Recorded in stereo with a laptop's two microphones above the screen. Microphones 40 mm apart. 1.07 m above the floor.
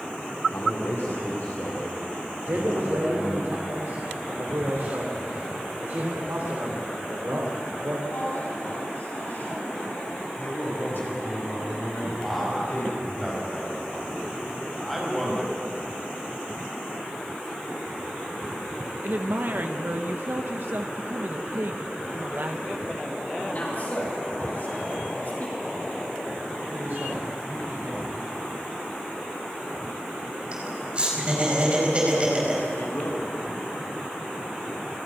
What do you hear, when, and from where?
0.5 s a man speaking: 75° left (ahead or behind), 2.5 m; by 3.5 s 85° left, 4.5 m
2.5 s a man speaking: 85° right, 3 m
8.1 s a woman speaking: 85° left, 8 m
10.4 s a man speaking: 60° left (ahead or behind), 6 m
12.2 s a man speaking: 5° left (ahead or behind), 6 m
19.0 s a woman speaking: 70° right (ahead or behind), 0.8 m
23.5 s a man speaking: 45° left (ahead or behind), 2.5 m
26.7 s a man speaking: 65° right (ahead or behind), 6.5 m
30.5 s laughter: 30° right (ahead or behind), 4.5 m
32.8 s a man speaking: 80° left, 3 m